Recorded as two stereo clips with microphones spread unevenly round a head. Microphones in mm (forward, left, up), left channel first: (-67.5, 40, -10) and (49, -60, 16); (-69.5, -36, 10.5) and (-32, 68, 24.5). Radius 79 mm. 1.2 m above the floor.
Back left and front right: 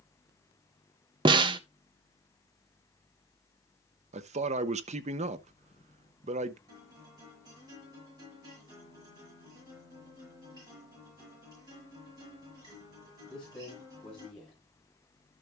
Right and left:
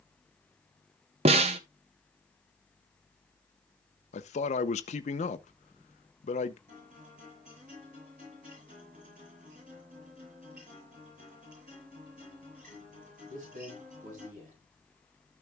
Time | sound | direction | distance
1.2 | a snare drum | 25° left | 0.6 m
4.1 | a man speaking | 90° right | 0.8 m
6.7 | a guitar | 25° left | 7.5 m
13.3 | a man speaking | 55° left | 4.5 m